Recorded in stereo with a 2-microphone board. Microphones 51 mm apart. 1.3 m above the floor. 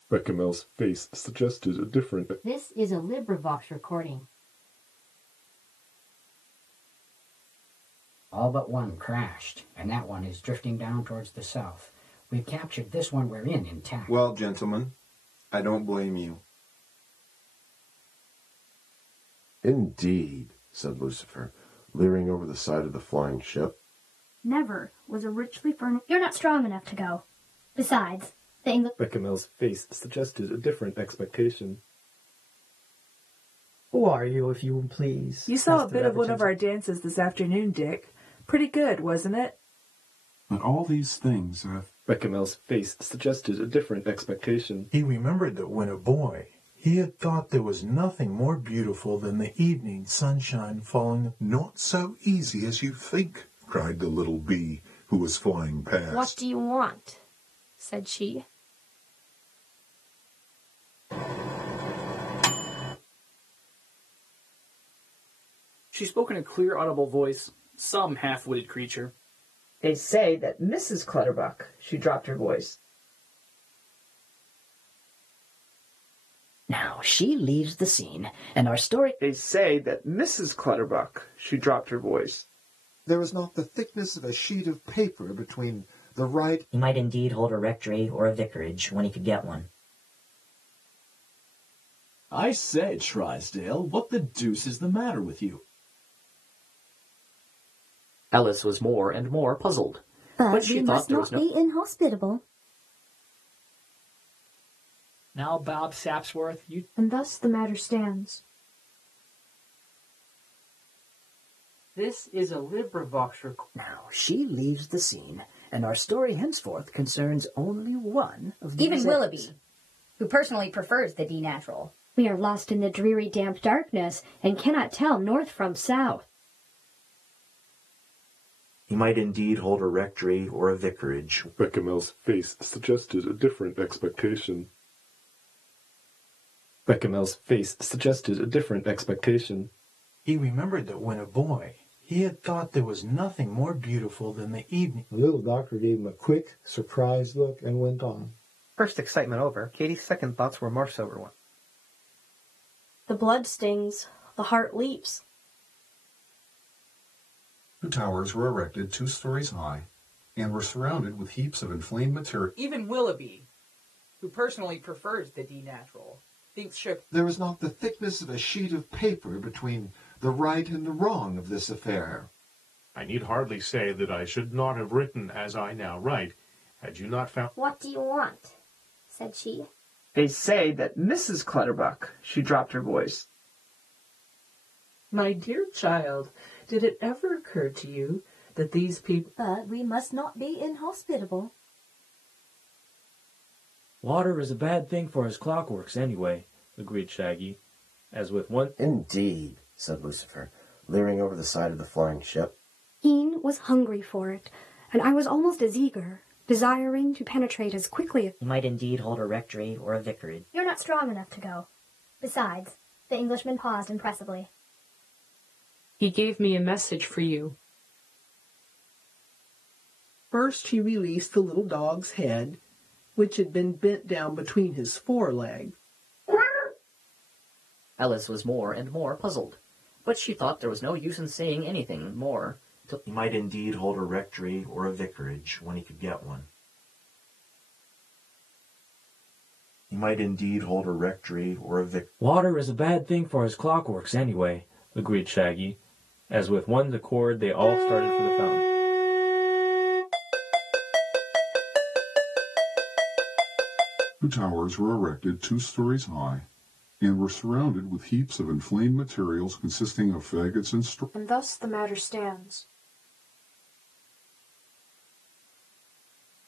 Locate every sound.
0.1 s a man speaking: centre (ahead or behind), 0.7 m
2.4 s a man speaking: 45° left (ahead or behind), 0.8 m
8.3 s a man speaking: 25° left (ahead or behind), 1.4 m
14.1 s a man speaking: 65° left (ahead or behind), 1.1 m
19.6 s a man speaking: 15° right (ahead or behind), 0.5 m
24.4 s a woman speaking: 35° left (ahead or behind), 1.7 m
26.1 s a woman speaking: 10° left (ahead or behind), 1.3 m
29.0 s a man speaking: 40° left (ahead or behind), 0.6 m
33.9 s a man speaking: 30° right (ahead or behind), 1.0 m
35.5 s a woman speaking: 40° left (ahead or behind), 0.6 m
40.5 s a man speaking: 35° left (ahead or behind), 1.8 m
42.1 s a man speaking: 20° right (ahead or behind), 0.8 m
44.9 s a man speaking: 45° right (ahead or behind), 1.2 m
51.4 s a man speaking: 65° right (ahead or behind), 0.8 m
56.1 s a woman speaking: 5° left (ahead or behind), 0.5 m
61.1 s a microwave: 80° left, 1.4 m
65.9 s a man speaking: 40° right (ahead or behind), 0.7 m
69.8 s a woman speaking: 50° left (ahead or behind), 0.7 m
76.7 s a man speaking: 25° left (ahead or behind), 0.6 m
79.2 s a woman speaking: 40° right (ahead or behind), 0.6 m
83.1 s a man speaking: 80° left, 0.5 m
86.7 s a man speaking: centre (ahead or behind), 1.0 m
92.3 s a man speaking: 35° left (ahead or behind), 1.7 m
98.3 s a man speaking: 50° right (ahead or behind), 0.6 m
100.4 s a woman speaking: 70° right (ahead or behind), 0.5 m
105.3 s a man speaking: 5° left (ahead or behind), 0.9 m
107.0 s a woman speaking: 45° left (ahead or behind), 0.7 m
112.0 s a man speaking: 45° left (ahead or behind), 1.4 m
113.8 s a man speaking: 70° right (ahead or behind), 0.5 m
118.8 s a woman speaking: 60° right (ahead or behind), 0.9 m
122.2 s a woman speaking: 20° right (ahead or behind), 0.5 m
128.9 s a man speaking: 45° right (ahead or behind), 0.8 m
131.6 s a man speaking: 35° right (ahead or behind), 0.6 m
136.9 s a man speaking: 5° left (ahead or behind), 0.8 m
140.3 s a man speaking: 20° right (ahead or behind), 1.0 m
145.1 s a man speaking: 65° left (ahead or behind), 0.8 m
148.8 s a man speaking: 40° right (ahead or behind), 0.5 m
153.1 s a woman speaking: 65° left (ahead or behind), 1.3 m
157.8 s a man speaking: 30° left (ahead or behind), 1.6 m
162.6 s a woman speaking: 45° right (ahead or behind), 1.0 m
167.1 s a man speaking: 45° left (ahead or behind), 1.6 m
173.0 s a man speaking: 15° left (ahead or behind), 1.1 m
177.6 s a woman speaking: 70° left (ahead or behind), 0.8 m
180.2 s a woman speaking: 40° left (ahead or behind), 1.7 m
185.1 s a woman speaking: 75° left (ahead or behind), 1.2 m
189.4 s a woman speaking: 70° left (ahead or behind), 1.2 m
194.0 s a man speaking: 15° right (ahead or behind), 0.5 m
198.8 s a man speaking: 70° right (ahead or behind), 0.9 m
203.0 s a woman speaking: 25° left (ahead or behind), 0.5 m
208.4 s a man speaking: 20° left (ahead or behind), 0.7 m
210.5 s a woman speaking: 50° left (ahead or behind), 0.8 m
216.0 s a woman speaking: 40° left (ahead or behind), 0.5 m
220.3 s a woman speaking: 30° left (ahead or behind), 0.8 m
226.3 s a cat meowing: 40° left (ahead or behind), 0.9 m
228.0 s a man speaking: 55° right (ahead or behind), 0.9 m
233.1 s a man speaking: 45° left (ahead or behind), 1.6 m
239.9 s a man speaking: 80° left, 1.4 m
242.2 s a man speaking: 15° left (ahead or behind), 0.5 m
247.6 s a flute: 85° left, 1.3 m
250.1 s a ringtone: 10° right (ahead or behind), 0.9 m
254.2 s a man speaking: 10° left (ahead or behind), 1.3 m
261.1 s a woman speaking: 40° left (ahead or behind), 1.4 m